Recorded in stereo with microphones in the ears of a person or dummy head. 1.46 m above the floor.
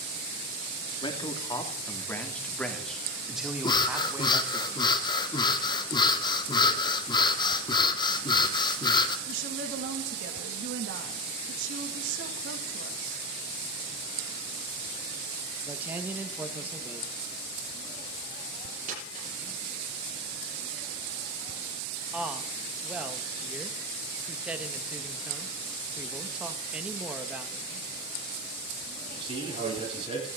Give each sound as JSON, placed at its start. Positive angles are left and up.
{"t": 1.0, "sound": "a man speaking", "side_deg": 25, "distance_m": 2.5}
{"t": 3.6, "sound": "breathing", "side_deg": 30, "distance_m": 1.6}
{"t": 9.3, "sound": "a woman speaking", "side_deg": -65, "distance_m": 2.5}
{"t": 15.7, "sound": "a man speaking", "side_deg": -5, "distance_m": 1.7}
{"t": 18.9, "sound": "a dropped coin", "side_deg": -45, "distance_m": 9.5}
{"t": 22.1, "sound": "a woman speaking", "side_deg": -5, "distance_m": 1.7}
{"t": 29.1, "sound": "a man speaking", "side_deg": -25, "distance_m": 9.5}